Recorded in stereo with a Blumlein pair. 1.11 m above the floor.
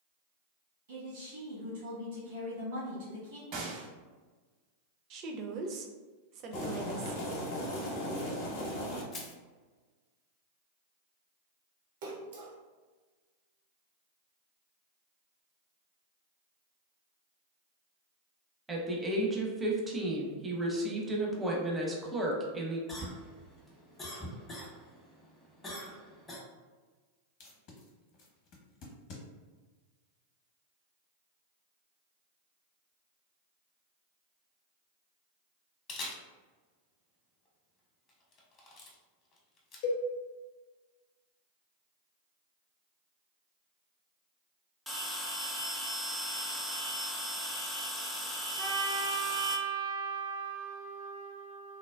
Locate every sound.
0.9 s a man speaking: 65° right, 1.1 m
3.5 s a gunshot: 45° right, 0.7 m
5.1 s a woman speaking: 35° right, 0.5 m
6.5 s boiling: 50° left, 0.8 m
9.1 s crushing: 30° left, 0.5 m
12.0 s a splash: 55° right, 0.6 m
18.7 s a woman speaking: 10° right, 0.6 m
22.9 s a cough: 15° left, 0.7 m
27.4 s tape being pulled: 40° left, 0.9 m
35.9 s a camera shutter: 30° left, 0.8 m
39.8 s a cowbell: 50° left, 0.7 m
44.9 s a bell: 5° left, 0.5 m
48.6 s a trumpet: 55° right, 0.7 m